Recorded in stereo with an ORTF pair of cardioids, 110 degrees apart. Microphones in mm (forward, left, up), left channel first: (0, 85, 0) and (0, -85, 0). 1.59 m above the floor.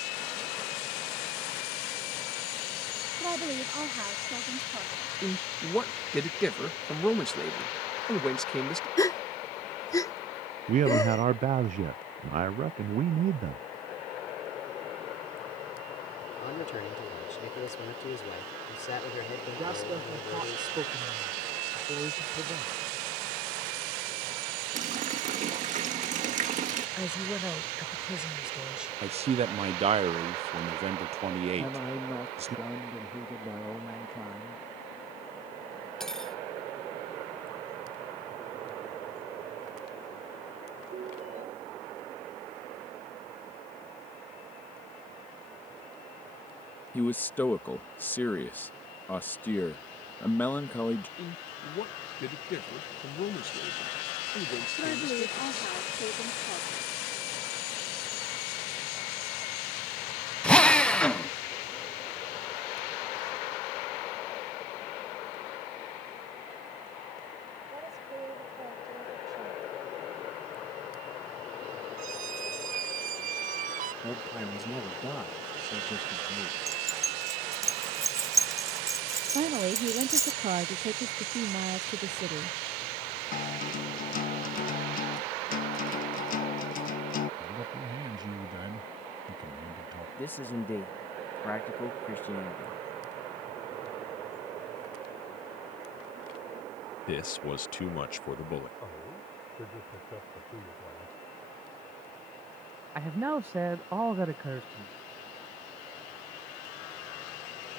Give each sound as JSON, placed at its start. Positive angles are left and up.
{"t": 3.2, "sound": "a woman speaking", "azimuth_deg": -15}
{"t": 5.2, "sound": "a man speaking", "azimuth_deg": 5}
{"t": 9.0, "sound": "a gasp", "azimuth_deg": 20}
{"t": 10.7, "sound": "a man speaking", "azimuth_deg": -45}
{"t": 16.4, "sound": "a man speaking", "azimuth_deg": 45}
{"t": 19.6, "sound": "a man speaking", "azimuth_deg": -25}
{"t": 24.8, "sound": "a running tap", "azimuth_deg": -50}
{"t": 27.0, "sound": "a woman speaking", "azimuth_deg": -5}
{"t": 29.0, "sound": "a man speaking", "azimuth_deg": -40}
{"t": 31.6, "sound": "a man speaking", "azimuth_deg": 0}
{"t": 36.0, "sound": "cutlery clinking", "azimuth_deg": 5}
{"t": 40.9, "sound": "a ringtone", "azimuth_deg": -45}
{"t": 46.9, "sound": "a man speaking", "azimuth_deg": 10}
{"t": 51.2, "sound": "a man speaking", "azimuth_deg": 60}
{"t": 54.8, "sound": "a woman speaking", "azimuth_deg": 60}
{"t": 60.4, "sound": "a drill", "azimuth_deg": 5}
{"t": 67.7, "sound": "a woman speaking", "azimuth_deg": -20}
{"t": 72.0, "sound": "a squeak", "azimuth_deg": -55}
{"t": 74.0, "sound": "a man speaking", "azimuth_deg": 0}
{"t": 76.7, "sound": "keys jangling", "azimuth_deg": -20}
{"t": 79.3, "sound": "a woman speaking", "azimuth_deg": -45}
{"t": 83.3, "sound": "a guitar", "azimuth_deg": 55}
{"t": 87.4, "sound": "a man speaking", "azimuth_deg": -25}
{"t": 90.2, "sound": "a man speaking", "azimuth_deg": 10}
{"t": 97.1, "sound": "a man speaking", "azimuth_deg": 50}
{"t": 98.8, "sound": "a man speaking", "azimuth_deg": 15}
{"t": 103.0, "sound": "a man speaking", "azimuth_deg": -15}